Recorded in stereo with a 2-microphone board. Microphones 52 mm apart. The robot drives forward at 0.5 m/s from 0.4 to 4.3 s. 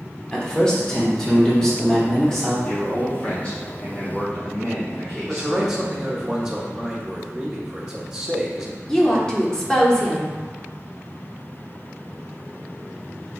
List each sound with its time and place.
0.3 s a man speaking: 15° left (ahead or behind), 1.1 m; by 2.5 s 10° left (ahead or behind), 2 m
2.6 s a man speaking: 30° left (ahead or behind), 0.9 m; by 5.9 s 20° left (ahead or behind), 1.3 m
5.3 s a man speaking: 10° right (ahead or behind), 1.0 m
8.9 s a woman speaking: 15° left (ahead or behind), 1.0 m